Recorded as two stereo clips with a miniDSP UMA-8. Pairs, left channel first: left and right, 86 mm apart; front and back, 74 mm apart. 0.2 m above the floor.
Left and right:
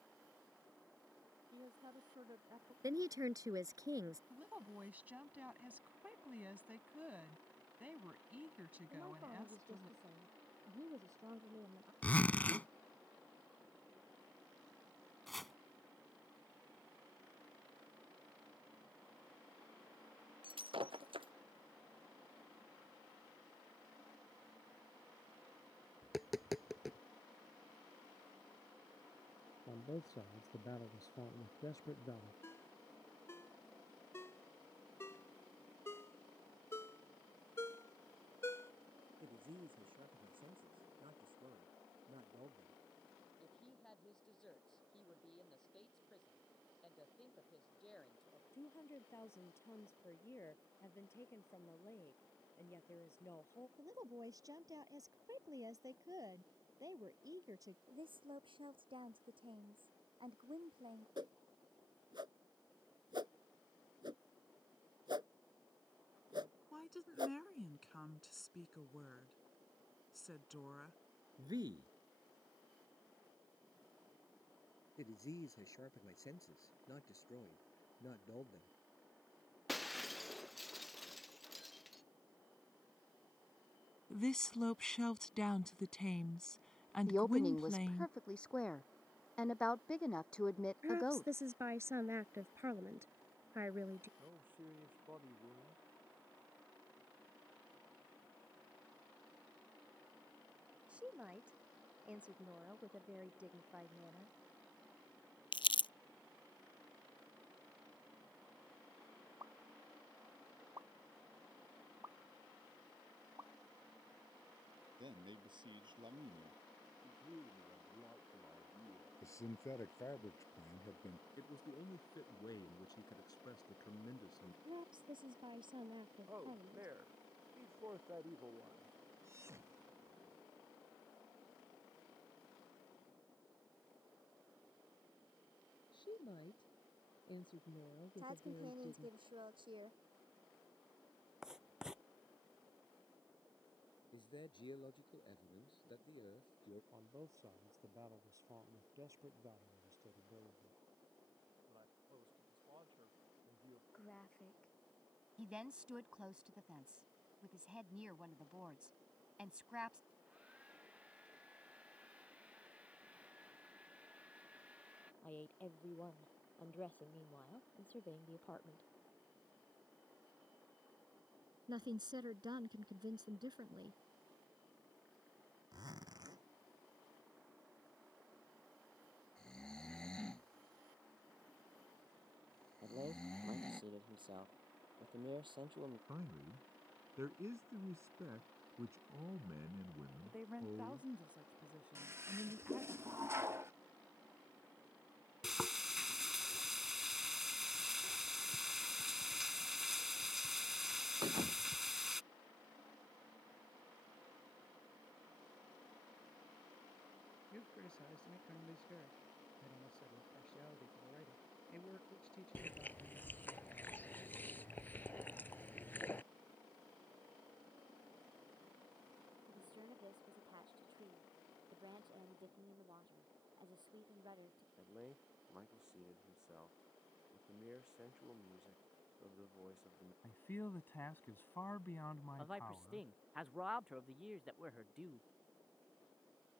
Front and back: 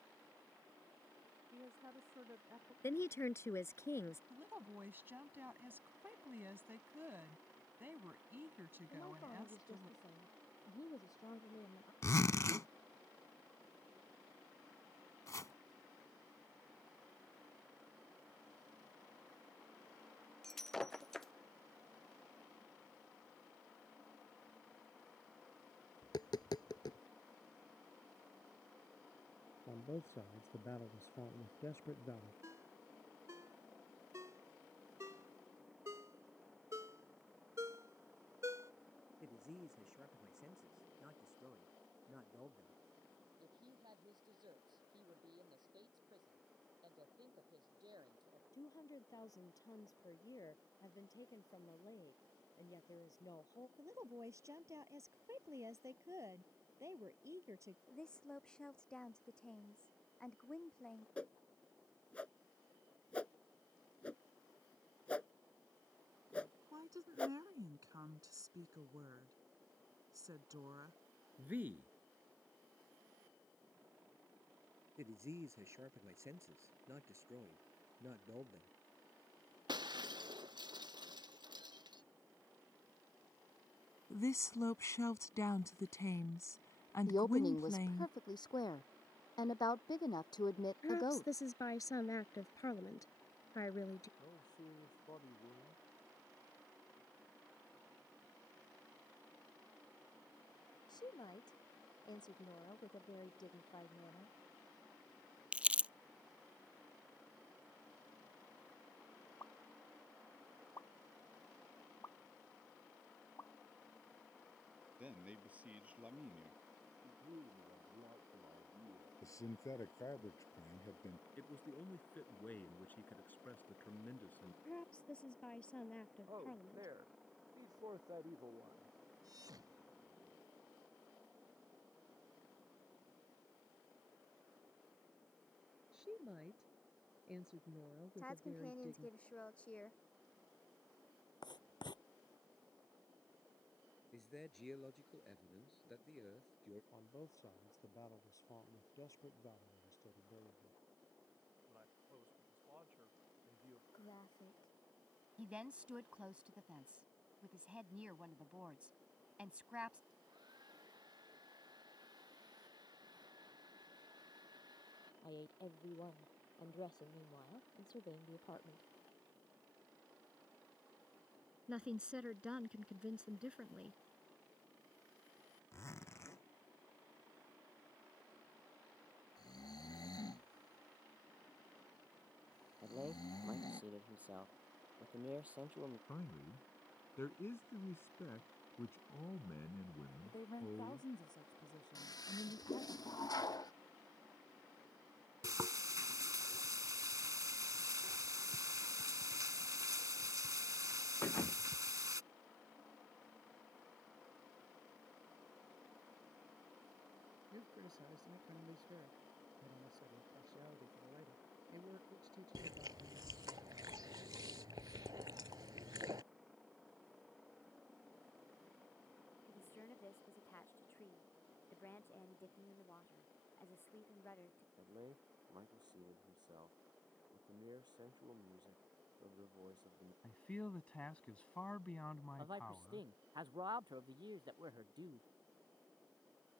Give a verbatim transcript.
He has had a sort of epic... Then he turned to his kings. The little boys jumped out as quickly as they could. They were eager to go and ask the little... He was a stronger man than I. On both sides, the battle was fought with desperate valor. The disease has sharpened my senses, not destroyed, not dulled them. If he had his deserts, he would be in the state's prison. And to think of his daring to... two hundred thousand tons per year have been taken from the lake, and yet there is no hope. The little boys jumped out as quickly as they could. They were eager to... This slope shelves down to the Thames, and Gwynplaine... Why didn't Marion come to speak a word? Said Dora. V. The disease has sharpened my senses, not destroyed, not dulled them. This slope shelved down to the Thames, and the opening Gwynplaine... was perfectly square, and about big enough to admit a goat. Perhaps this is by some act of Parliament. I really do. No serious body wound. She might, answered Nora with a very dignified manner. Then they besieged Lamina. Including a delightful idea. The synthetic fabrics plan had been... It was the only fit way in which he could express the tremendous... Perhaps this is by some act of Oh, Parliament. There. Feed forth that evil one. She might, answered Nora with Tad's a very companions gave a shrill cheer. Is there geological evidence that the Earth... On both sides, the battle was fought with desperate valor and steady bravery. Like close to the slaughter in view of... Graphic. He then stood close to the fence, with his head near one of the boards, and Scraps... I ate every one, undressing meanwhile, and surveying the apartment. Nothing said or done can convince them differently. At length, Mike seated himself, with a mere sensual... Finally, there is the respect which all men and women They rent hold. Thousands of such positions, and in the act... You've criticized in a kindly spirit, but almost said with partiality for the writer, a work which teaches about To the stern of this was attached a tree, the branch end dipping in the water, as a sweeping rudder to... At length, Michael seated himself, with the mere sensual music of the voice of the... I feel the task is far beyond my power. A viper's sting has robbed her of the years that were her due.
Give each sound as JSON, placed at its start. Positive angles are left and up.
{"t": 1.5, "sound": "a woman speaking", "azimuth_deg": -130}
{"t": 2.8, "sound": "a woman speaking", "azimuth_deg": -50}
{"t": 4.3, "sound": "a woman speaking", "azimuth_deg": -145}
{"t": 8.9, "sound": "a woman speaking", "azimuth_deg": -40}
{"t": 12.0, "sound": "a zipper", "azimuth_deg": 20}
{"t": 15.3, "sound": "chopping", "azimuth_deg": 0}
{"t": 20.4, "sound": "breaking glass", "azimuth_deg": -85}
{"t": 26.0, "sound": "tapping", "azimuth_deg": -5}
{"t": 29.7, "sound": "a man speaking", "azimuth_deg": 45}
{"t": 32.4, "sound": "a ringtone", "azimuth_deg": 145}
{"t": 39.2, "sound": "a man speaking", "azimuth_deg": -100}
{"t": 43.4, "sound": "a woman speaking", "azimuth_deg": 170}
{"t": 48.5, "sound": "a woman speaking", "azimuth_deg": 30}
{"t": 53.8, "sound": "a woman speaking", "azimuth_deg": -135}
{"t": 57.9, "sound": "a woman speaking", "azimuth_deg": -80}
{"t": 61.2, "sound": "a whoosh", "azimuth_deg": -70}
{"t": 66.7, "sound": "a woman speaking", "azimuth_deg": 180}
{"t": 71.4, "sound": "a man speaking", "azimuth_deg": -120}
{"t": 75.0, "sound": "a man speaking", "azimuth_deg": 135}
{"t": 79.7, "sound": "breaking glass", "azimuth_deg": 180}
{"t": 84.1, "sound": "a woman speaking", "azimuth_deg": 10}
{"t": 87.1, "sound": "a woman speaking", "azimuth_deg": 10}
{"t": 90.8, "sound": "a woman speaking", "azimuth_deg": -35}
{"t": 94.2, "sound": "a man speaking", "azimuth_deg": -20}
{"t": 100.9, "sound": "a woman speaking", "azimuth_deg": -15}
{"t": 105.5, "sound": "crumpling", "azimuth_deg": 105}
{"t": 109.4, "sound": "a pop", "azimuth_deg": -45}
{"t": 115.0, "sound": "a man speaking", "azimuth_deg": -110}
{"t": 117.0, "sound": "a man speaking", "azimuth_deg": 180}
{"t": 119.2, "sound": "a man speaking", "azimuth_deg": 40}
{"t": 121.4, "sound": "a man speaking", "azimuth_deg": 60}
{"t": 124.7, "sound": "a woman speaking", "azimuth_deg": -75}
{"t": 126.3, "sound": "a man speaking", "azimuth_deg": -150}
{"t": 129.2, "sound": "a thud", "azimuth_deg": -150}
{"t": 135.9, "sound": "a woman speaking", "azimuth_deg": 100}
{"t": 138.2, "sound": "a woman speaking", "azimuth_deg": -75}
{"t": 141.4, "sound": "writing", "azimuth_deg": -10}
{"t": 144.1, "sound": "a man speaking", "azimuth_deg": 85}
{"t": 146.9, "sound": "a man speaking", "azimuth_deg": -40}
{"t": 151.7, "sound": "a man speaking", "azimuth_deg": -115}
{"t": 153.9, "sound": "a woman speaking", "azimuth_deg": 10}
{"t": 155.4, "sound": "a woman speaking", "azimuth_deg": -145}
{"t": 160.1, "sound": "a hair dryer", "azimuth_deg": -165}
{"t": 165.2, "sound": "a woman speaking", "azimuth_deg": 20}
{"t": 171.7, "sound": "a woman speaking", "azimuth_deg": -105}
{"t": 175.7, "sound": "a zipper", "azimuth_deg": -50}
{"t": 179.4, "sound": "snoring", "azimuth_deg": 10}
{"t": 182.8, "sound": "a man speaking", "azimuth_deg": -110}
{"t": 186.1, "sound": "a man speaking", "azimuth_deg": -45}
{"t": 190.2, "sound": "a woman speaking", "azimuth_deg": -15}
{"t": 191.9, "sound": "a toilet flushing", "azimuth_deg": -30}
{"t": 195.4, "sound": "frying", "azimuth_deg": -175}
{"t": 201.2, "sound": "a thud", "azimuth_deg": -55}
{"t": 207.5, "sound": "a man speaking", "azimuth_deg": 165}
{"t": 212.6, "sound": "chewing", "azimuth_deg": 155}
{"t": 219.4, "sound": "a woman speaking", "azimuth_deg": -60}
{"t": 224.8, "sound": "a man speaking", "azimuth_deg": -175}
{"t": 230.2, "sound": "a man speaking", "azimuth_deg": 55}
{"t": 232.4, "sound": "a man speaking", "azimuth_deg": -175}